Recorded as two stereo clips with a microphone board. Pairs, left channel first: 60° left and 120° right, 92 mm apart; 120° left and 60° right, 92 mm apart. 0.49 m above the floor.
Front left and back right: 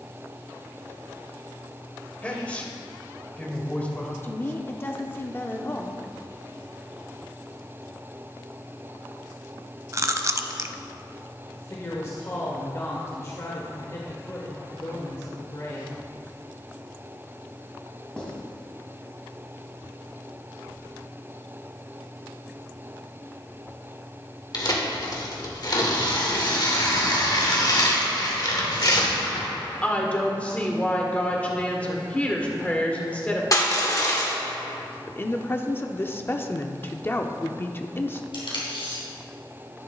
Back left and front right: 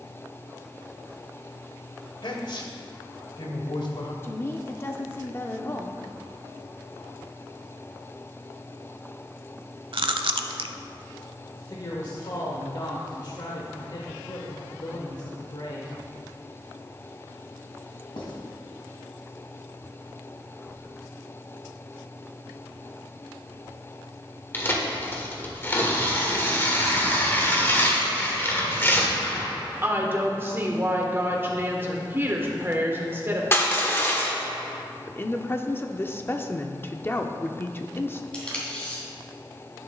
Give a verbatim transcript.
To me, it doesn't seem bad at all. The figure was tall and gaunt and shrouded from head to foot with the brilliance of the grave. I don't see why God should answer Peter's prayers instead of... But in the presence of this specimen, to doubt would be to insult.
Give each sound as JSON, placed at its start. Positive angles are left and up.
{"t": 2.2, "sound": "a man speaking", "azimuth_deg": 130, "distance_m": 2.0}
{"t": 4.2, "sound": "a woman speaking", "azimuth_deg": 95, "distance_m": 0.8}
{"t": 9.9, "sound": "chewing", "azimuth_deg": -70, "distance_m": 0.6}
{"t": 11.6, "sound": "a man speaking", "azimuth_deg": 110, "distance_m": 1.4}
{"t": 18.2, "sound": "writing", "azimuth_deg": 140, "distance_m": 2.5}
{"t": 24.5, "sound": "tearing paper", "azimuth_deg": 65, "distance_m": 1.8}
{"t": 29.8, "sound": "a woman speaking", "azimuth_deg": -10, "distance_m": 1.7}
{"t": 33.5, "sound": "crushing", "azimuth_deg": 75, "distance_m": 1.5}
{"t": 35.1, "sound": "a woman speaking", "azimuth_deg": 90, "distance_m": 0.7}
{"t": 38.3, "sound": "tape being pulled", "azimuth_deg": 40, "distance_m": 3.0}